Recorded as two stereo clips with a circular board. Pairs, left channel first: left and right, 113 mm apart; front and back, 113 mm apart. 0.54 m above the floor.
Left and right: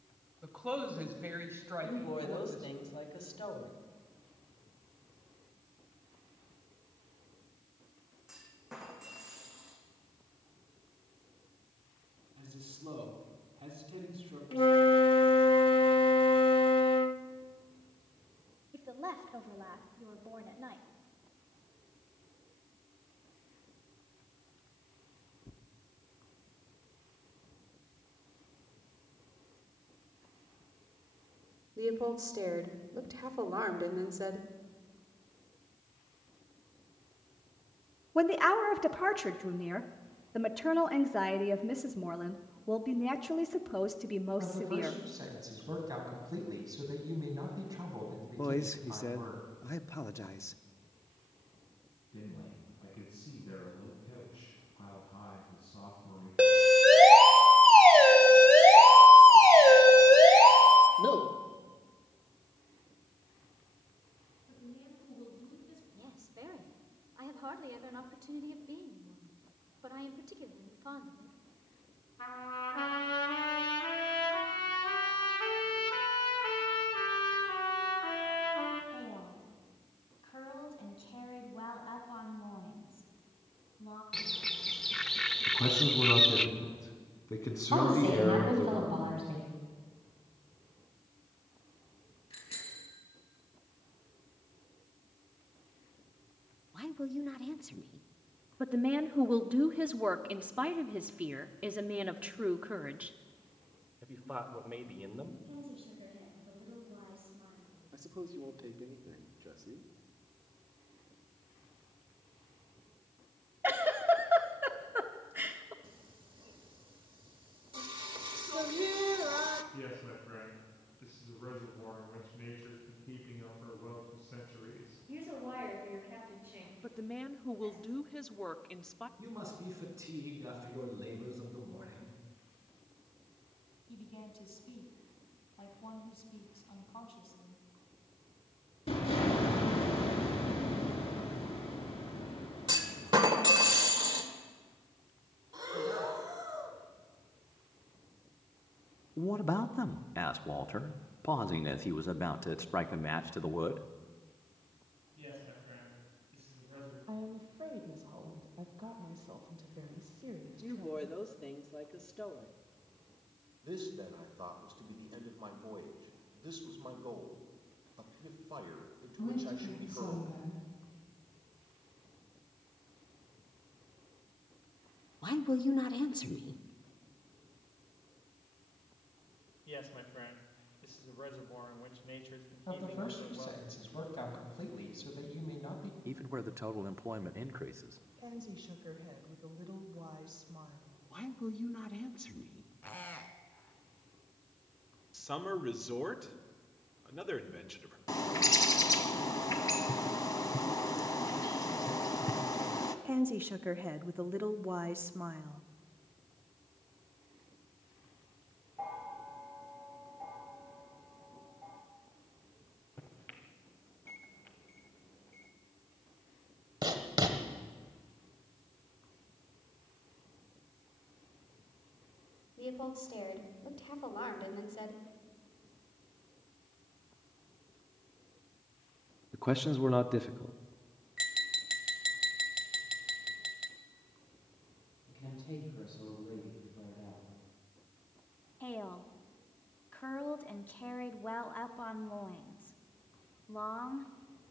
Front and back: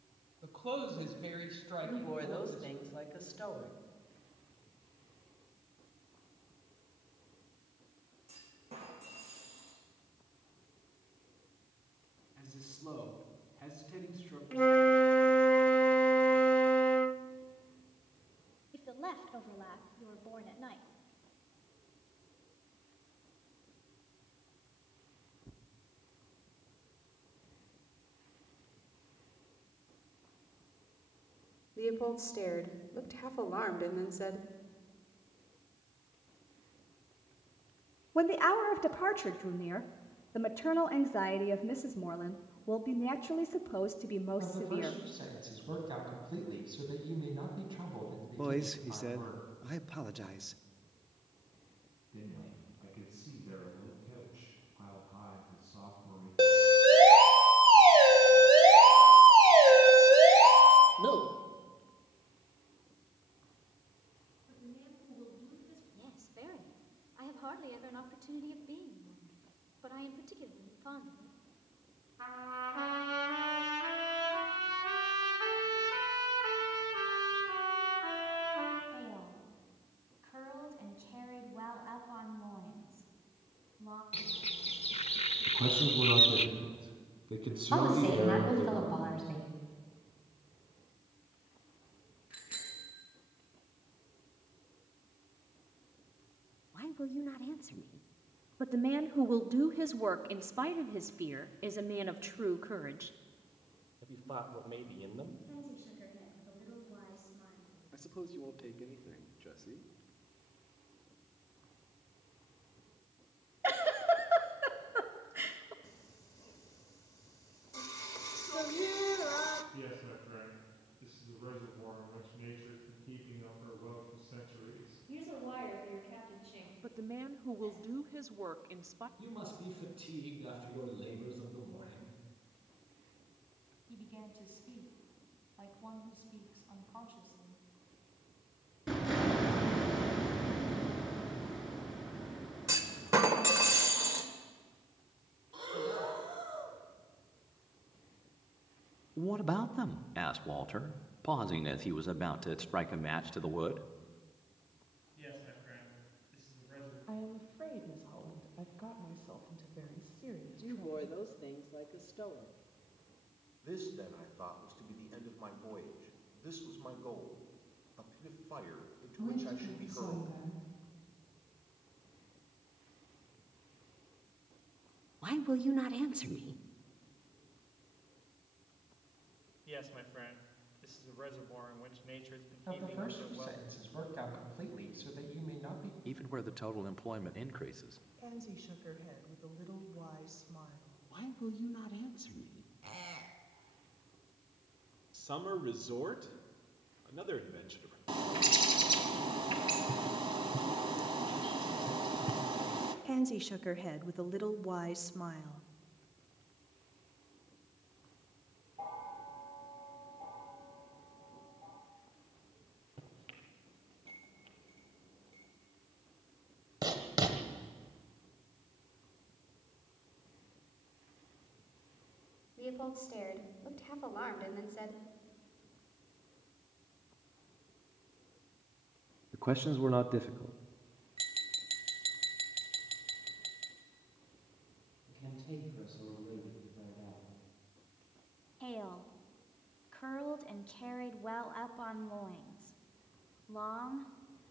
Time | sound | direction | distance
0.4 | a woman speaking | 175° right | 3 m
1.8 | a woman speaking | 75° left | 3 m
8.3 | a clunk | 175° right | 4.5 m
12.4 | a man speaking | 100° right | 4.5 m
14.5 | a flute | 75° left | 0.6 m
18.7 | a woman speaking | 80° right | 1.5 m
25.4 | tearing paper | 60° left | 0.6 m
31.8 | a woman speaking | 55° right | 1.7 m
38.1 | a woman speaking | 5° left | 0.8 m
44.4 | a man speaking | 140° right | 5 m
48.4 | a man speaking | 95° left | 0.7 m
52.1 | a man speaking | 120° left | 4.5 m
56.4 | a siren | 165° right | 2.5 m
61.0 | a man speaking | 55° left | 1.5 m
64.5 | a woman speaking | 115° left | 6 m
65.9 | a woman speaking | 135° right | 1.6 m
72.2 | a trumpet | 130° left | 3.5 m
78.9 | a woman speaking | 115° left | 4 m
84.1 | a bird | 5° left | 0.6 m
85.5 | a man speaking | 145° left | 4 m
87.7 | a woman speaking | 95° right | 3 m
92.3 | a bicycle bell | 105° left | 4 m
96.7 | a woman speaking | 5° right | 0.7 m
98.6 | a woman speaking | 150° right | 0.8 m
104.0 | a man speaking | 165° right | 2.0 m
105.5 | a woman speaking | 115° right | 7 m
107.9 | a man speaking | 80° right | 1.6 m
113.6 | a giggle | 135° right | 1.2 m
115.8 | singing | 55° right | 1.0 m
119.7 | a man speaking | 155° left | 4.5 m
125.1 | a woman speaking | 160° right | 8.5 m
126.8 | a woman speaking | 165° left | 0.7 m
129.2 | a man speaking | 150° right | 6 m
133.9 | a woman speaking | 105° left | 4 m
138.9 | an explosion | 90° left | 4 m
142.7 | a clunk | 125° right | 1.9 m
145.5 | breathing | 140° right | 3 m
149.2 | a man speaking | 75° left | 0.8 m
155.2 | a man speaking | 95° right | 8.5 m
157.1 | a woman speaking | 105° right | 2.0 m
160.6 | a woman speaking | 20° left | 1.2 m
163.6 | a man speaking | 115° right | 3 m
169.2 | a woman speaking | 125° left | 7 m
175.2 | a woman speaking | 105° left | 1.0 m
179.7 | a man speaking | 90° left | 1.8 m
182.7 | a man speaking | 110° left | 4.5 m
186.1 | a man speaking | 80° right | 0.7 m
188.2 | a woman speaking | 125° right | 2.5 m
191.1 | a woman speaking | 15° left | 1.0 m
192.8 | a squeak | 160° left | 1.4 m
195.1 | a man speaking | straight behind | 1.4 m
198.1 | a bird | 145° left | 1.0 m
203.1 | a woman speaking | 90° right | 0.7 m
208.8 | a bell | 175° right | 6 m
213.0 | a microwave | 160° left | 2 m
216.8 | writing | 130° right | 1.8 m
222.6 | a woman speaking | 70° left | 2.5 m
229.3 | a man speaking | straight behind | 0.6 m
231.2 | tapping | 170° right | 1.5 m
235.1 | a woman speaking | 135° left | 9 m
238.6 | a woman speaking | 60° left | 1.1 m